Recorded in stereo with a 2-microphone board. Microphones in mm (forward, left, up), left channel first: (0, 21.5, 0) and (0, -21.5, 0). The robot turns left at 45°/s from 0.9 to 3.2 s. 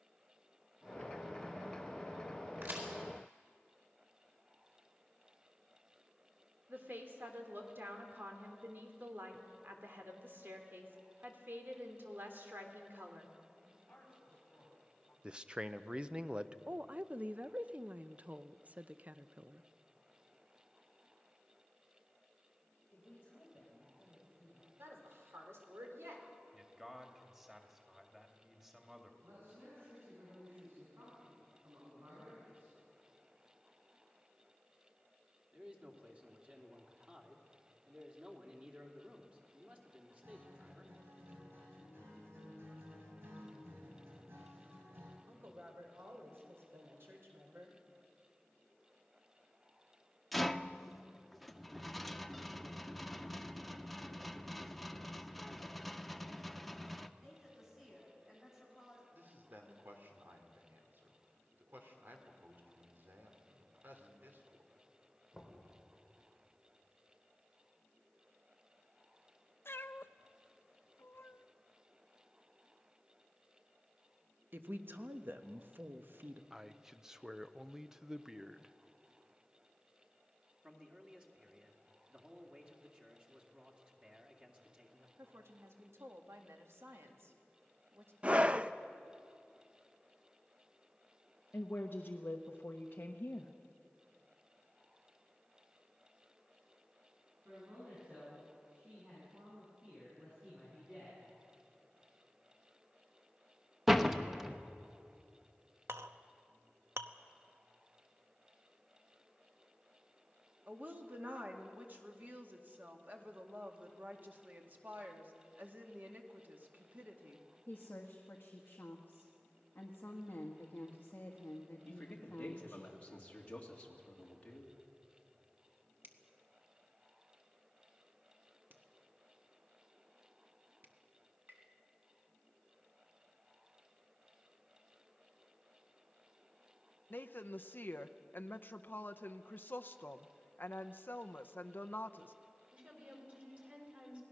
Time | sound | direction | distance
2.6 | a crack | 55° right (ahead or behind) | 4.5 m
6.7 | a woman speaking | 50° right (ahead or behind) | 3 m
13.6 | a man speaking | 30° left (ahead or behind) | 6.5 m
15.2 | a man speaking | 20° right (ahead or behind) | 0.7 m
16.7 | a woman speaking | 35° right (ahead or behind) | 0.6 m
22.9 | a man speaking | 30° left (ahead or behind) | 4 m
24.8 | a woman speaking | 75° right (ahead or behind) | 4 m
26.5 | a man speaking | 10° right (ahead or behind) | 2.5 m
29.2 | a man speaking | 80° right | 9.5 m
35.5 | a man speaking | 30° right (ahead or behind) | 3 m
40.2 | a guitar | 65° right (ahead or behind) | 6 m
45.3 | a woman speaking | 70° right (ahead or behind) | 4.5 m
50.3 | a rattle | centre (ahead or behind) | 0.6 m
57.2 | a woman speaking | 5° right (ahead or behind) | 10 m
59.1 | a man speaking | 50° right (ahead or behind) | 3 m
65.3 | knocking | 5° right (ahead or behind) | 3.5 m
69.7 | a cat meowing | 65° left (ahead or behind) | 0.7 m
74.5 | a man speaking | 50° right (ahead or behind) | 1.2 m
76.5 | a man speaking | 10° right (ahead or behind) | 0.7 m
80.6 | a man speaking | 25° right (ahead or behind) | 2.5 m
85.2 | a woman speaking | 75° right (ahead or behind) | 2 m
88.2 | a scream | 30° right (ahead or behind) | 0.7 m
91.5 | a woman speaking | 50° left (ahead or behind) | 1.1 m
97.5 | a man speaking | 35° right (ahead or behind) | 9 m
103.9 | a door slam | 10° right (ahead or behind) | 1.0 m
105.9 | a clink | 75° right (ahead or behind) | 0.8 m
110.7 | a woman speaking | 45° right (ahead or behind) | 2 m
117.7 | a woman speaking | 50° left (ahead or behind) | 1.5 m
121.8 | a man speaking | 30° left (ahead or behind) | 2.5 m
126.0 | a finger snap | 50° right (ahead or behind) | 1.5 m
131.5 | tapping | 55° right (ahead or behind) | 2 m
137.1 | a woman speaking | 45° left (ahead or behind) | 0.7 m
142.7 | a woman speaking | 35° right (ahead or behind) | 4.5 m